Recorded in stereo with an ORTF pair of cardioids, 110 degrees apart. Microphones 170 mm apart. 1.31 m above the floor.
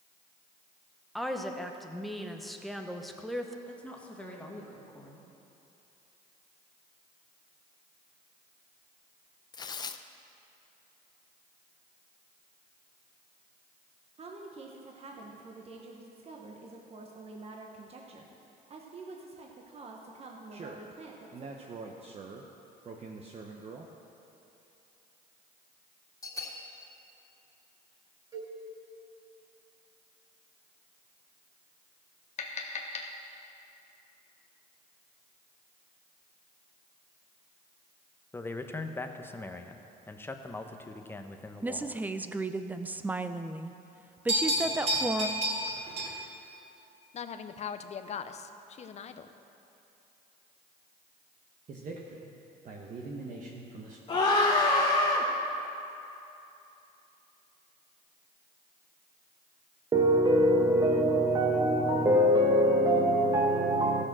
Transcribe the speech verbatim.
Isaac acted mean and scandalous, clear, th but not so very long ago, Corin. How many cases have happened before the danger was discovered is, of course, only a matter of conjecture, as few would suspect the cause to come from a sure. lovely plant. And that's right, sir. Broke in the servant girl. So they returned back to Samaria, and shut the multitude again within the wall. Missus Hayes greeted them smilingly, but she said that for... not having the power to be a goddess, she's an idol. His victory, by relieving the nation from the... Ah!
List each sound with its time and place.
1.1 s a woman speaking: straight ahead, 1.0 m
3.7 s a woman speaking: 10° left, 2.0 m
9.5 s tearing paper: 25° left, 0.5 m
14.2 s a woman speaking: 35° right, 1.2 m
20.5 s a man speaking: 35° right, 0.9 m
26.2 s a bell: 20° left, 2 m
28.3 s a cowbell: 20° right, 3.5 m
32.4 s tapping: 45° left, 1.1 m
38.3 s a man speaking: 15° left, 0.9 m
41.6 s a woman speaking: 10° right, 0.6 m
44.3 s a bell: 40° right, 3.5 m
47.1 s a woman speaking: 45° left, 0.7 m
51.7 s a man speaking: 50° right, 1.3 m
54.1 s a scream: 35° left, 1.3 m
59.9 s a piano: 25° right, 1.2 m